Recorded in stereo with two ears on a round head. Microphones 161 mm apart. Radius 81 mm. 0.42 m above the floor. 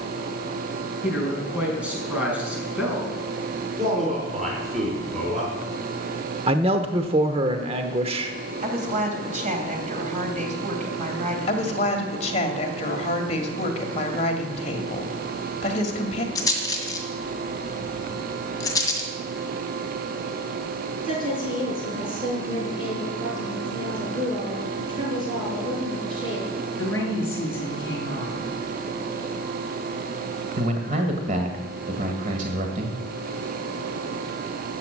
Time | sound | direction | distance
1.0 | a man speaking | 10° right (ahead or behind) | 4.5 m
3.8 | a man speaking | 45° right (ahead or behind) | 4 m
6.5 | a man speaking | 35° right (ahead or behind) | 0.8 m
8.6 | a woman speaking | 45° right (ahead or behind) | 2.5 m
11.5 | a woman speaking | 35° left (ahead or behind) | 1.8 m
16.4 | a rattle | 20° left (ahead or behind) | 2.0 m
21.0 | a woman speaking | 20° right (ahead or behind) | 7 m
26.8 | a woman speaking | 10° left (ahead or behind) | 6 m
30.6 | a man speaking | 45° right (ahead or behind) | 1.6 m